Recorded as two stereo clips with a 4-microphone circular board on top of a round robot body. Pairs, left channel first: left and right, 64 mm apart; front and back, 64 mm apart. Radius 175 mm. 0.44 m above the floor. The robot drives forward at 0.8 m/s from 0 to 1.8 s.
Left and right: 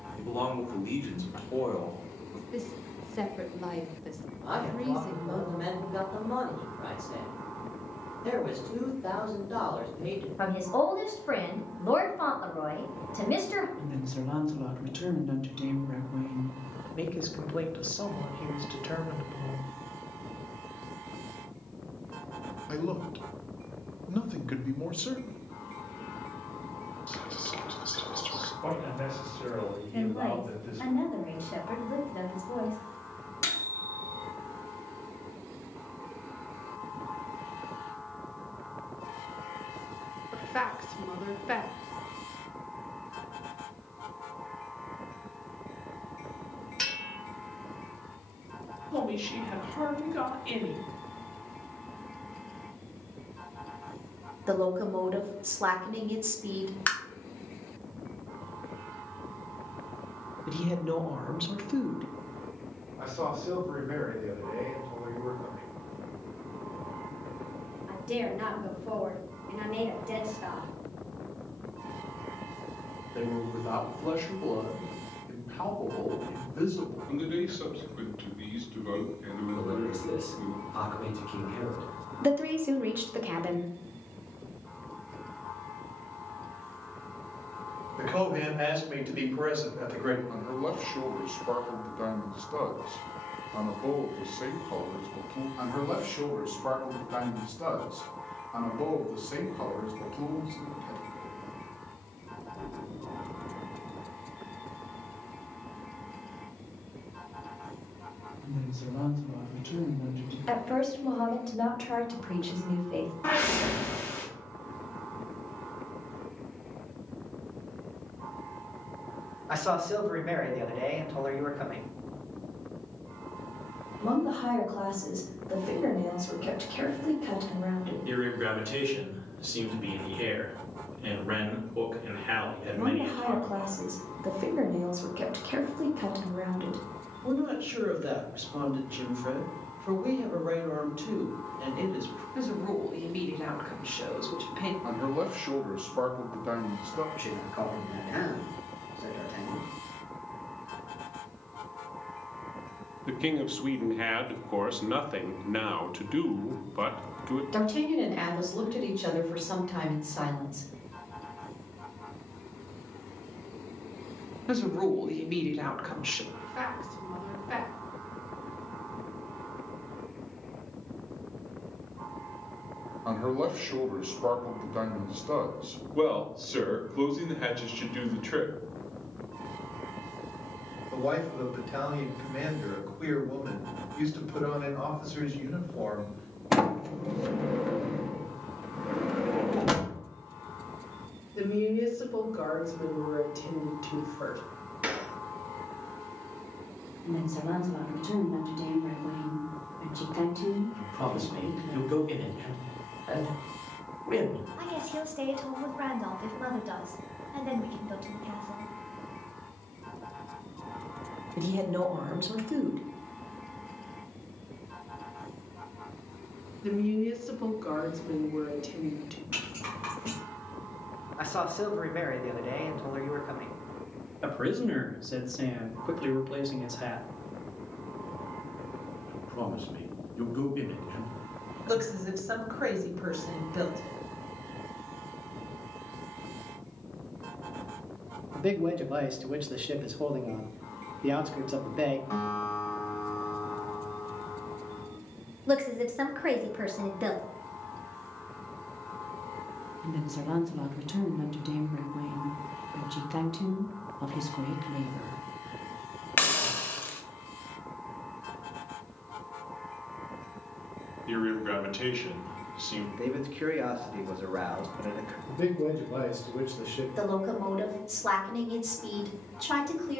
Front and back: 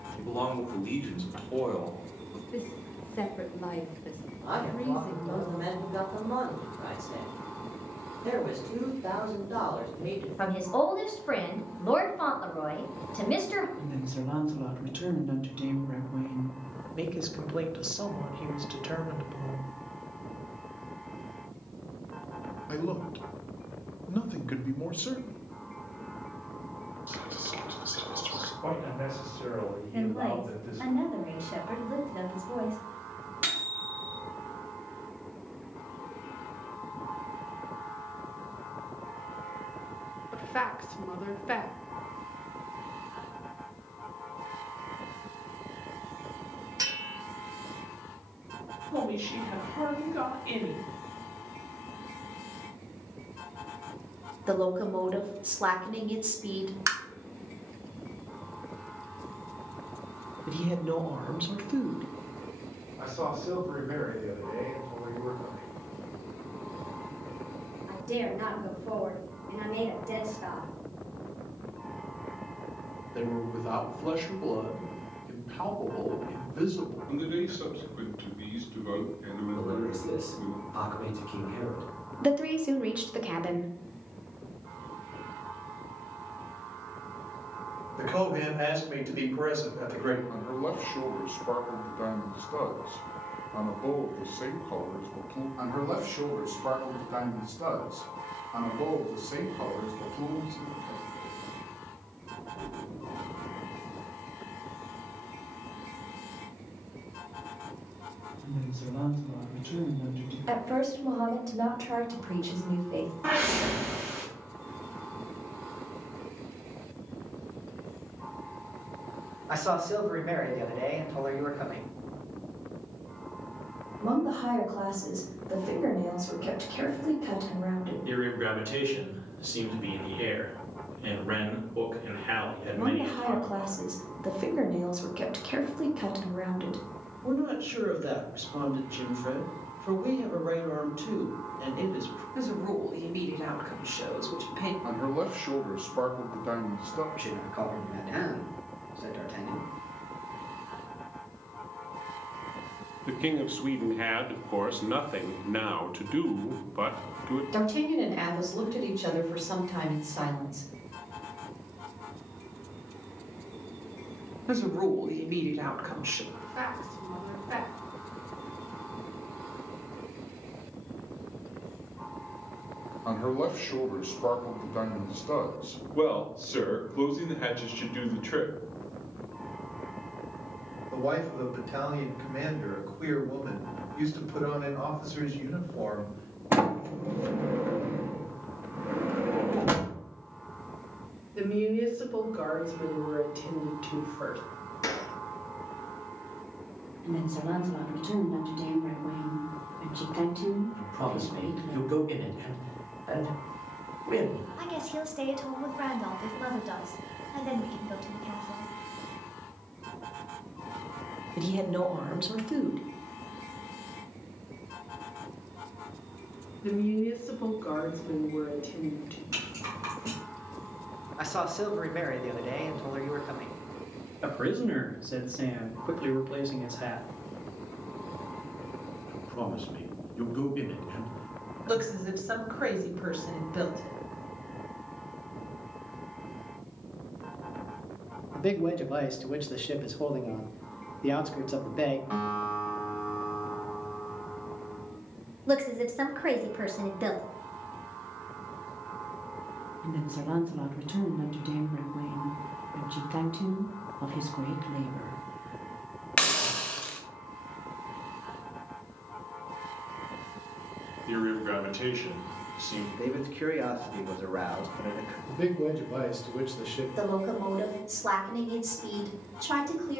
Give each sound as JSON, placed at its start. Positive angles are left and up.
{"t": 0.2, "sound": "a man speaking", "azimuth_deg": 35, "distance_m": 1.8}
{"t": 2.5, "sound": "a woman speaking", "azimuth_deg": 10, "distance_m": 0.7}
{"t": 4.4, "sound": "a man speaking", "azimuth_deg": 165, "distance_m": 1.8}
{"t": 10.4, "sound": "a woman speaking", "azimuth_deg": 60, "distance_m": 1.0}
{"t": 13.8, "sound": "a woman speaking", "azimuth_deg": 150, "distance_m": 1.3}
{"t": 16.9, "sound": "a woman speaking", "azimuth_deg": 120, "distance_m": 1.0}
{"t": 22.7, "sound": "a man speaking", "azimuth_deg": 40, "distance_m": 0.8}
{"t": 27.1, "sound": "whispering", "azimuth_deg": 145, "distance_m": 0.8}
{"t": 28.6, "sound": "a man speaking", "azimuth_deg": 165, "distance_m": 1.9}
{"t": 29.9, "sound": "a woman speaking", "azimuth_deg": 135, "distance_m": 1.7}
{"t": 33.4, "sound": "a microwave", "azimuth_deg": 120, "distance_m": 1.5}
{"t": 40.3, "sound": "a woman speaking", "azimuth_deg": 40, "distance_m": 0.8}
{"t": 46.8, "sound": "a bell", "azimuth_deg": 175, "distance_m": 1.0}
{"t": 48.9, "sound": "a woman speaking", "azimuth_deg": -170, "distance_m": 1.8}
{"t": 54.5, "sound": "a woman speaking", "azimuth_deg": -125, "distance_m": 1.0}
{"t": 56.9, "sound": "tapping", "azimuth_deg": 155, "distance_m": 0.9}
{"t": 60.5, "sound": "a woman speaking", "azimuth_deg": 155, "distance_m": 0.9}
{"t": 63.0, "sound": "a man speaking", "azimuth_deg": -140, "distance_m": 1.9}
{"t": 67.9, "sound": "a woman speaking", "azimuth_deg": -155, "distance_m": 2.0}
{"t": 73.1, "sound": "a man speaking", "azimuth_deg": 105, "distance_m": 1.6}
{"t": 77.1, "sound": "a man speaking", "azimuth_deg": -155, "distance_m": 2.5}
{"t": 79.5, "sound": "a man speaking", "azimuth_deg": 150, "distance_m": 1.9}
{"t": 82.2, "sound": "a woman speaking", "azimuth_deg": -125, "distance_m": 1.0}
{"t": 87.9, "sound": "a man speaking", "azimuth_deg": -150, "distance_m": 1.6}
{"t": 90.3, "sound": "a man speaking", "azimuth_deg": 30, "distance_m": 0.8}
{"t": 95.6, "sound": "a man speaking", "azimuth_deg": 165, "distance_m": 1.3}
{"t": 102.5, "sound": "a splash", "azimuth_deg": 165, "distance_m": 1.3}
{"t": 108.4, "sound": "a woman speaking", "azimuth_deg": 140, "distance_m": 1.4}
{"t": 110.5, "sound": "a woman speaking", "azimuth_deg": 170, "distance_m": 1.7}
{"t": 113.2, "sound": "a whoosh", "azimuth_deg": 140, "distance_m": 1.6}
{"t": 119.5, "sound": "a man speaking", "azimuth_deg": -175, "distance_m": 2.0}
{"t": 124.0, "sound": "a woman speaking", "azimuth_deg": 170, "distance_m": 2.0}
{"t": 128.1, "sound": "a man speaking", "azimuth_deg": -140, "distance_m": 2.0}
{"t": 132.8, "sound": "a woman speaking", "azimuth_deg": -115, "distance_m": 0.9}
{"t": 137.2, "sound": "a woman speaking", "azimuth_deg": -140, "distance_m": 1.4}
{"t": 142.3, "sound": "a woman speaking", "azimuth_deg": 160, "distance_m": 1.5}
{"t": 144.8, "sound": "a man speaking", "azimuth_deg": -135, "distance_m": 0.8}
{"t": 147.2, "sound": "a man speaking", "azimuth_deg": 125, "distance_m": 1.6}
{"t": 153.1, "sound": "a man speaking", "azimuth_deg": -150, "distance_m": 0.7}
{"t": 157.5, "sound": "a woman speaking", "azimuth_deg": 165, "distance_m": 2.0}
{"t": 164.5, "sound": "a woman speaking", "azimuth_deg": 175, "distance_m": 1.0}
{"t": 166.3, "sound": "a woman speaking", "azimuth_deg": -175, "distance_m": 1.7}
{"t": 173.1, "sound": "a man speaking", "azimuth_deg": -35, "distance_m": 1.1}
{"t": 175.9, "sound": "a man speaking", "azimuth_deg": -10, "distance_m": 1.0}
{"t": 180.9, "sound": "a man speaking", "azimuth_deg": 165, "distance_m": 2.0}
{"t": 186.5, "sound": "a sliding door", "azimuth_deg": -170, "distance_m": 0.9}
{"t": 191.3, "sound": "a woman speaking", "azimuth_deg": 110, "distance_m": 1.5}
{"t": 194.8, "sound": "a gunshot", "azimuth_deg": -20, "distance_m": 0.5}
{"t": 197.0, "sound": "a woman speaking", "azimuth_deg": 125, "distance_m": 1.7}
{"t": 200.7, "sound": "a man speaking", "azimuth_deg": 180, "distance_m": 2.0}
{"t": 204.6, "sound": "a woman speaking", "azimuth_deg": -115, "distance_m": 1.2}
{"t": 211.4, "sound": "a woman speaking", "azimuth_deg": -110, "distance_m": 0.9}
{"t": 216.6, "sound": "a woman speaking", "azimuth_deg": 10, "distance_m": 1.1}
{"t": 219.3, "sound": "a rattle", "azimuth_deg": -155, "distance_m": 2.0}
{"t": 221.2, "sound": "a man speaking", "azimuth_deg": 105, "distance_m": 1.0}
{"t": 224.2, "sound": "a man speaking", "azimuth_deg": 175, "distance_m": 1.3}
{"t": 229.1, "sound": "a man speaking", "azimuth_deg": 65, "distance_m": 1.4}
{"t": 231.7, "sound": "a woman speaking", "azimuth_deg": -120, "distance_m": 1.1}
{"t": 238.3, "sound": "a man speaking", "azimuth_deg": -50, "distance_m": 0.7}
{"t": 242.1, "sound": "a guitar", "azimuth_deg": 120, "distance_m": 1.3}
{"t": 245.5, "sound": "a woman speaking", "azimuth_deg": -140, "distance_m": 0.8}
{"t": 249.8, "sound": "a woman speaking", "azimuth_deg": -175, "distance_m": 0.8}
{"t": 256.2, "sound": "a hiss", "azimuth_deg": 60, "distance_m": 0.9}
{"t": 261.1, "sound": "a man speaking", "azimuth_deg": 165, "distance_m": 1.2}
{"t": 263.0, "sound": "a man speaking", "azimuth_deg": -145, "distance_m": 0.8}
{"t": 265.3, "sound": "a man speaking", "azimuth_deg": 85, "distance_m": 0.9}
{"t": 267.0, "sound": "a woman speaking", "azimuth_deg": -175, "distance_m": 2.0}